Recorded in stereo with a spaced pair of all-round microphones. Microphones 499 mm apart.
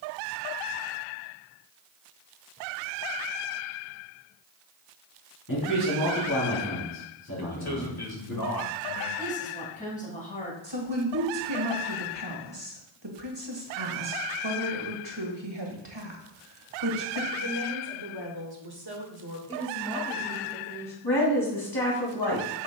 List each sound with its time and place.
5.5 s a man speaking: 40° left (ahead or behind), 3.5 m
7.4 s a man speaking: 45° left (ahead or behind), 1.7 m
9.2 s a woman speaking: 15° left (ahead or behind), 2.5 m
10.6 s a woman speaking: 55° right (ahead or behind), 1.7 m
17.3 s a woman speaking: 50° right (ahead or behind), 1.6 m
19.5 s a woman speaking: 5° left (ahead or behind), 2 m
21.0 s a woman speaking: 50° left (ahead or behind), 2.5 m